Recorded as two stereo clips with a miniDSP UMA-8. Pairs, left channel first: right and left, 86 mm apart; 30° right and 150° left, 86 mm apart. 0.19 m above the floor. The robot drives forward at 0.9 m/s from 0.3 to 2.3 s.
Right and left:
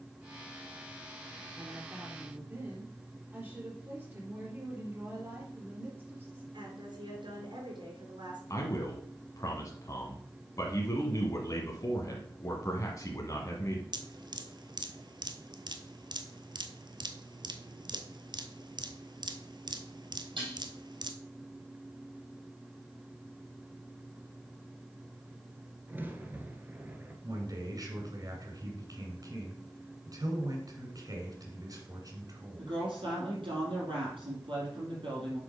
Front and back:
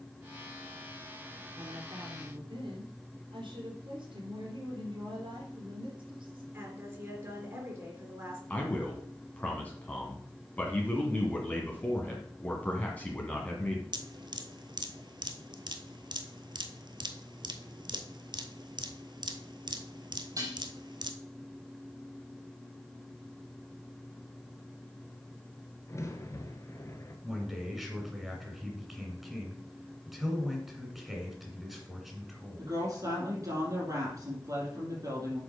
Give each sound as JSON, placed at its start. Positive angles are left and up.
{"t": 1.6, "sound": "a woman speaking", "azimuth_deg": 150, "distance_m": 2.5}
{"t": 6.5, "sound": "a woman speaking", "azimuth_deg": 95, "distance_m": 3.0}
{"t": 8.5, "sound": "a man speaking", "azimuth_deg": -90, "distance_m": 1.4}
{"t": 13.9, "sound": "dripping", "azimuth_deg": 120, "distance_m": 0.8}
{"t": 20.4, "sound": "dishes clattering", "azimuth_deg": 100, "distance_m": 4.0}
{"t": 25.9, "sound": "a crack", "azimuth_deg": 25, "distance_m": 1.2}
{"t": 27.2, "sound": "a man speaking", "azimuth_deg": 65, "distance_m": 2.5}
{"t": 32.6, "sound": "a woman speaking", "azimuth_deg": 100, "distance_m": 5.0}